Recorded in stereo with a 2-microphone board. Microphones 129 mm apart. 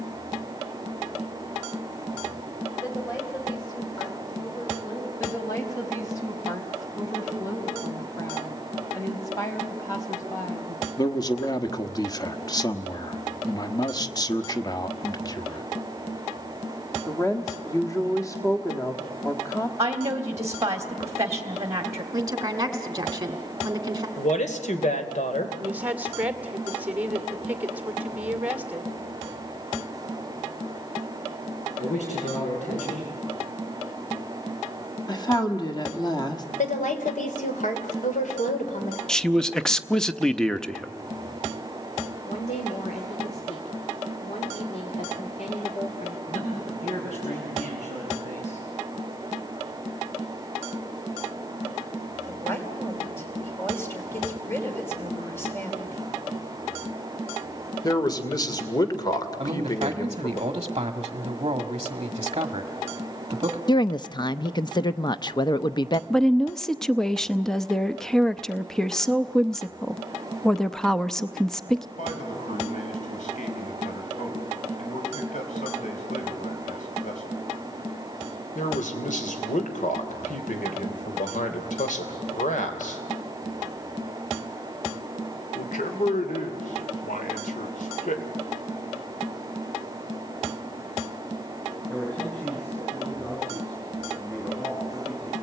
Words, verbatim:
Did the lights of these two parks overflow from the crowd and inspire the passers-by? There was a radical defect somewhere, and I must search it out and cure it. The rents usually spoken of are comp- I know you despise the profession of an actor. We took our next suggestion when the conf- What is too bad, daughter? News had spread through the city that the tickets were to be arrested. I wish to draw your attention. I found it at last. The delights of these two hearts overflowed upon the... She was exquisitely dear to him. One day more and he could sleep. One evening a companionable friend. Nothing but the fear of a strange man showed in her face. The right moment, the oyster gets rid of its numerous family. There was Missus Woodcock among the fragments of the oldest Bibles in the world recently discovered. The book. During this time, he considered much whether it would be better. But in no situation does their character appear so whimsical or their power so conspicuous. Five of the crew managed to escape in the cutter boat and were picked up some days later by a massive vessel. There was Missus Woodcock peeping at him from behind a tussock of grass. Whichever it is, my answer is fifth.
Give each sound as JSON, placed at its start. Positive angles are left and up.
{"t": 2.8, "sound": "a woman speaking", "side_deg": 25, "distance_m": 5.0}
{"t": 5.2, "sound": "a woman speaking", "side_deg": 25, "distance_m": 3.5}
{"t": 11.0, "sound": "a man speaking", "side_deg": 30, "distance_m": 1.1}
{"t": 17.1, "sound": "a woman speaking", "side_deg": 25, "distance_m": 1.5}
{"t": 19.8, "sound": "a woman speaking", "side_deg": -25, "distance_m": 2.0}
{"t": 22.1, "sound": "a woman speaking", "side_deg": -25, "distance_m": 3.0}
{"t": 24.2, "sound": "a woman speaking", "side_deg": 65, "distance_m": 2.5}
{"t": 25.6, "sound": "a woman speaking", "side_deg": -10, "distance_m": 2.0}
{"t": 31.8, "sound": "a man speaking", "side_deg": 55, "distance_m": 7.5}
{"t": 35.1, "sound": "a woman speaking", "side_deg": 30, "distance_m": 1.9}
{"t": 36.6, "sound": "a woman speaking", "side_deg": 75, "distance_m": 3.5}
{"t": 39.1, "sound": "a man speaking", "side_deg": 5, "distance_m": 0.8}
{"t": 42.2, "sound": "a woman speaking", "side_deg": 55, "distance_m": 2.5}
{"t": 46.3, "sound": "a man speaking", "side_deg": 60, "distance_m": 6.0}
{"t": 52.3, "sound": "a woman speaking", "side_deg": 20, "distance_m": 4.5}
{"t": 57.8, "sound": "a man speaking", "side_deg": 30, "distance_m": 2.0}
{"t": 59.4, "sound": "a man speaking", "side_deg": -40, "distance_m": 1.5}
{"t": 63.7, "sound": "a woman speaking", "side_deg": 35, "distance_m": 0.6}
{"t": 66.1, "sound": "a woman speaking", "side_deg": 5, "distance_m": 0.6}
{"t": 72.0, "sound": "a man speaking", "side_deg": 70, "distance_m": 5.0}
{"t": 78.5, "sound": "a man speaking", "side_deg": 70, "distance_m": 3.5}
{"t": 85.5, "sound": "a man speaking", "side_deg": 75, "distance_m": 3.0}
{"t": 91.9, "sound": "a man speaking", "side_deg": 20, "distance_m": 8.0}